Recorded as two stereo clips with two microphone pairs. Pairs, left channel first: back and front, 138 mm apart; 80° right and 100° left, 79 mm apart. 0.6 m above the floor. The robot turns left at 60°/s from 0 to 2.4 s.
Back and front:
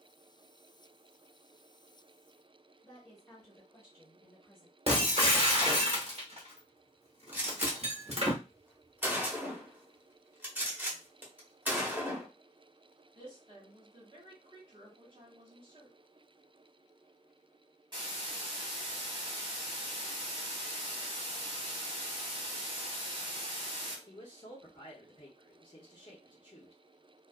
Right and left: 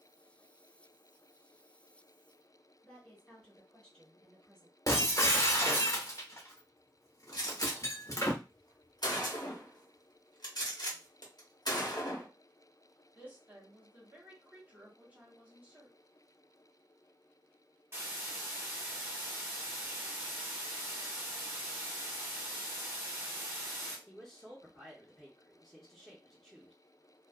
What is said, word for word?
That is out of the question in the present. This then was the very creature of which I was in search. He was sole proprietor of the paper. It was his to shape and to choose.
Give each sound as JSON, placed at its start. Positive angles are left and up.
{"t": 2.8, "sound": "a woman speaking", "azimuth_deg": -150, "distance_m": 1.1}
{"t": 4.9, "sound": "breaking glass", "azimuth_deg": -40, "distance_m": 0.8}
{"t": 7.3, "sound": "a gunshot", "azimuth_deg": -75, "distance_m": 0.9}
{"t": 13.2, "sound": "a woman speaking", "azimuth_deg": 35, "distance_m": 1.4}
{"t": 17.9, "sound": "a hiss", "azimuth_deg": 50, "distance_m": 1.4}
{"t": 24.1, "sound": "a man speaking", "azimuth_deg": 180, "distance_m": 0.7}